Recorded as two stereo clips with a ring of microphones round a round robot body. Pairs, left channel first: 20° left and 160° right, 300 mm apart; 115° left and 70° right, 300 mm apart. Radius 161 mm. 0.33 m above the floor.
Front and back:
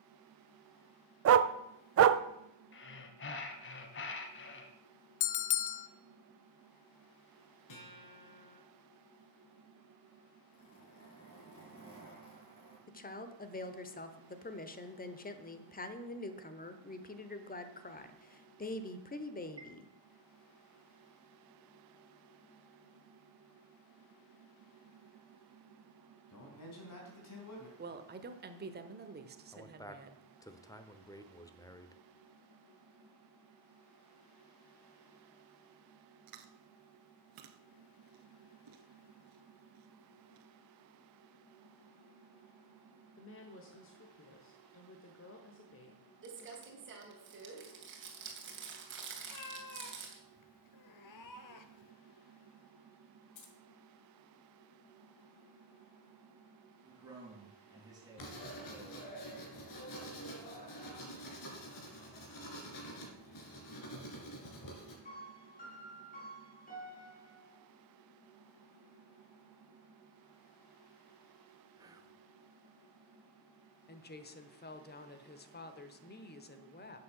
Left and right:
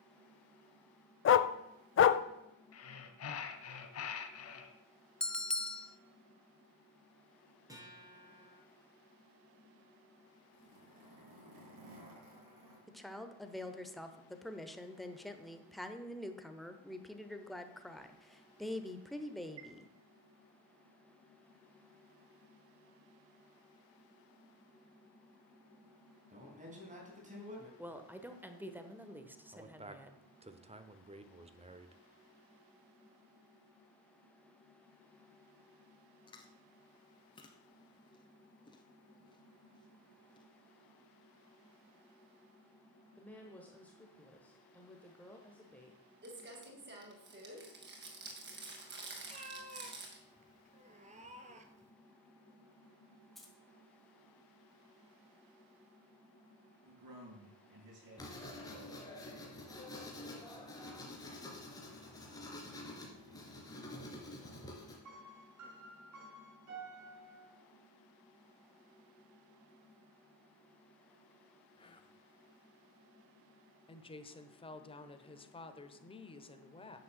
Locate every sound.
1.2 s a dog barking: 160° left, 0.6 m
2.7 s breathing: 75° left, 1.1 m
5.2 s a bell: 25° left, 0.6 m
7.7 s a guitar: 10° left, 4.5 m
10.5 s a zipper: 50° right, 6 m
12.9 s a woman speaking: 25° left, 1.0 m
19.6 s a chime: 85° right, 2 m
26.3 s a man speaking: 5° right, 4 m
27.8 s a woman speaking: 145° right, 1.1 m
29.5 s a man speaking: 35° right, 0.9 m
36.3 s chewing: 175° right, 1.1 m
43.1 s a woman speaking: 30° left, 1.4 m
46.2 s crumpling: 115° right, 2.5 m
49.2 s a cat meowing: straight ahead, 1.0 m
53.4 s keys jangling: 25° left, 1.9 m
56.9 s a man speaking: 80° right, 5.5 m
58.2 s writing: 35° left, 2.5 m
65.0 s a piano: 40° right, 4 m
71.8 s whispering: 150° left, 1.0 m
73.9 s a woman speaking: 50° left, 1.1 m